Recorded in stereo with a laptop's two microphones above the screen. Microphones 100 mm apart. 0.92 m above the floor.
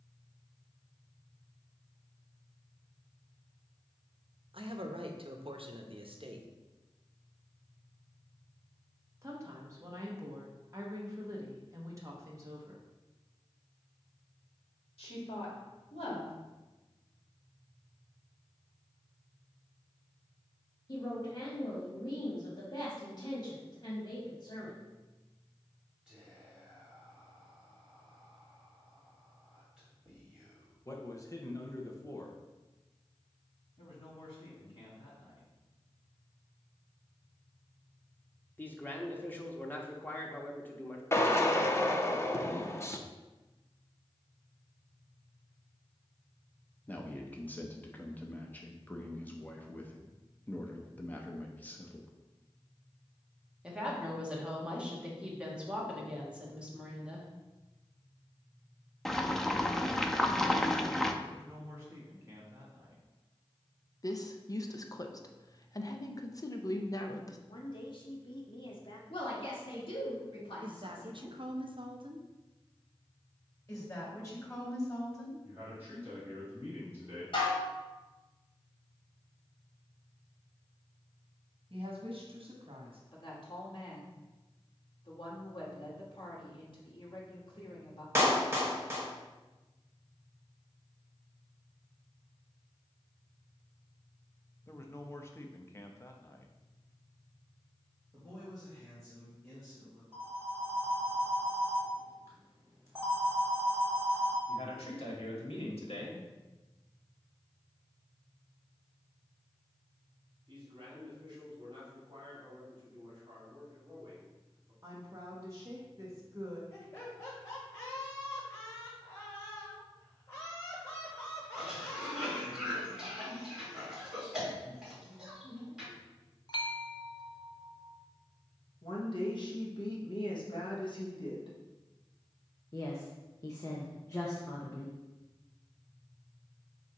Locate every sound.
4.5 s a man speaking: 60° right (ahead or behind), 0.8 m
9.2 s a woman speaking: 30° right (ahead or behind), 0.8 m
15.0 s a woman speaking: 70° left (ahead or behind), 1.9 m
20.9 s a woman speaking: 40° left (ahead or behind), 1.7 m
26.1 s whispering: 10° right (ahead or behind), 2.5 m
30.9 s a man speaking: 30° left (ahead or behind), 0.8 m
33.8 s a man speaking: 70° left (ahead or behind), 2.5 m
38.6 s a man speaking: 20° left (ahead or behind), 1.1 m
41.1 s a drill: 25° left (ahead or behind), 0.6 m
46.9 s a man speaking: 15° left (ahead or behind), 0.7 m
53.6 s a woman speaking: 10° right (ahead or behind), 1.1 m
59.0 s boiling: 5° left (ahead or behind), 0.6 m
61.2 s a man speaking: 25° right (ahead or behind), 1.5 m
64.0 s a woman speaking: 35° left (ahead or behind), 0.5 m
67.5 s a woman speaking: 50° left (ahead or behind), 1.2 m
69.1 s a woman speaking: 60° left (ahead or behind), 2 m
70.6 s a woman speaking: 55° right (ahead or behind), 0.6 m
73.7 s a woman speaking: 35° left (ahead or behind), 3 m
75.4 s a man speaking: 25° right (ahead or behind), 2 m
77.3 s dishes clattering: 55° left (ahead or behind), 1.5 m
81.7 s a woman speaking: 65° right (ahead or behind), 1.1 m
83.1 s a woman speaking: 55° left (ahead or behind), 2.5 m
88.2 s a clap: 25° right (ahead or behind), 1.1 m
94.7 s a man speaking: 25° left (ahead or behind), 0.9 m
98.1 s a man speaking: 5° left (ahead or behind), 1.5 m
100.1 s a phone ringing: 30° right (ahead or behind), 1.9 m
104.5 s a man speaking: 80° left, 1.6 m
110.5 s a man speaking: 50° right (ahead or behind), 2.5 m
114.8 s a woman speaking: 30° right (ahead or behind), 0.8 m
116.7 s laughter: 30° left (ahead or behind), 2.5 m
121.5 s a cough: 10° right (ahead or behind), 2.5 m
126.5 s a bell: 50° left (ahead or behind), 0.6 m
128.8 s a woman speaking: 50° left (ahead or behind), 1.3 m
132.7 s a woman speaking: 25° left (ahead or behind), 0.7 m